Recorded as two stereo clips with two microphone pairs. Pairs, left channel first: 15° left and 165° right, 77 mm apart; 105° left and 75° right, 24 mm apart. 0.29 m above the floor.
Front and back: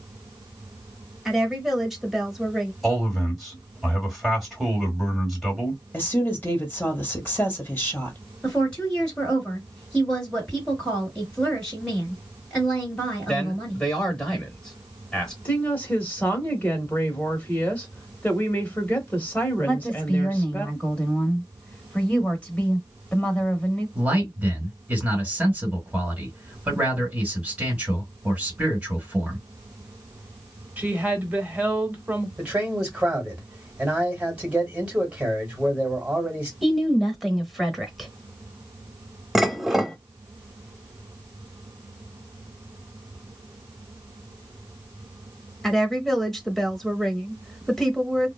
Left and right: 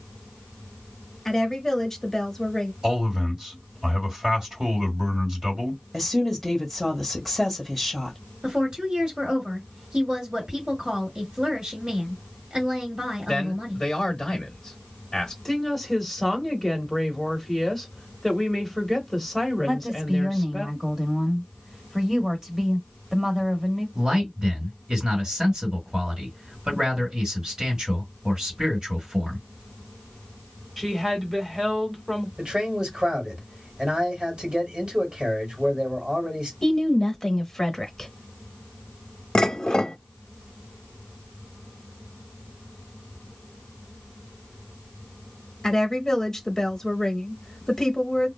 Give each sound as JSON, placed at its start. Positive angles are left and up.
{"t": 1.2, "sound": "a woman speaking", "azimuth_deg": 120, "distance_m": 1.0}
{"t": 2.8, "sound": "a man speaking", "azimuth_deg": -80, "distance_m": 1.8}
{"t": 5.9, "sound": "a woman speaking", "azimuth_deg": 20, "distance_m": 1.5}
{"t": 8.4, "sound": "a woman speaking", "azimuth_deg": -55, "distance_m": 1.5}
{"t": 13.3, "sound": "a man speaking", "azimuth_deg": 75, "distance_m": 0.9}
{"t": 15.4, "sound": "a woman speaking", "azimuth_deg": 40, "distance_m": 1.0}
{"t": 19.7, "sound": "a woman speaking", "azimuth_deg": -35, "distance_m": 0.9}
{"t": 23.9, "sound": "a man speaking", "azimuth_deg": -105, "distance_m": 1.9}
{"t": 30.8, "sound": "a woman speaking", "azimuth_deg": -145, "distance_m": 1.1}
{"t": 32.4, "sound": "a man speaking", "azimuth_deg": -100, "distance_m": 1.4}
{"t": 36.6, "sound": "a woman speaking", "azimuth_deg": 110, "distance_m": 0.9}
{"t": 39.4, "sound": "dishes clattering", "azimuth_deg": 115, "distance_m": 0.7}
{"t": 45.6, "sound": "a woman speaking", "azimuth_deg": 95, "distance_m": 0.9}